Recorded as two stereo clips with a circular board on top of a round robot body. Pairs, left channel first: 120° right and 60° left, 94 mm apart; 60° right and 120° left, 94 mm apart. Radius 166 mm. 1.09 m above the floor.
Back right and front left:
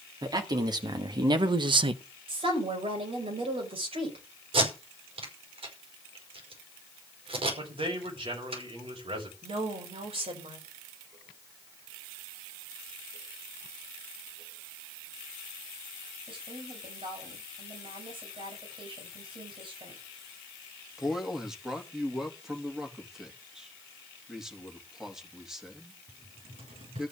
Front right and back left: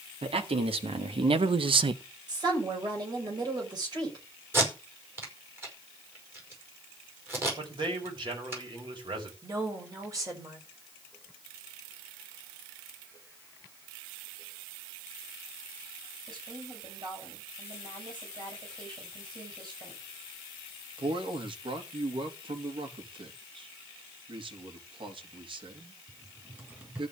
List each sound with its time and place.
0.2 s a man speaking: 105° left, 2.5 m; by 2.0 s 85° left, 0.9 m
2.3 s a woman speaking: 75° left, 5.5 m
4.5 s tape being pulled: 55° left, 5.5 m
7.6 s a man speaking: 80° left, 6.5 m
9.4 s a woman speaking: 65° left, 6.5 m
16.3 s a woman speaking: 80° left, 8 m
21.0 s a man speaking: 145° left, 2.5 m
26.1 s a cupboard door: 50° left, 6.5 m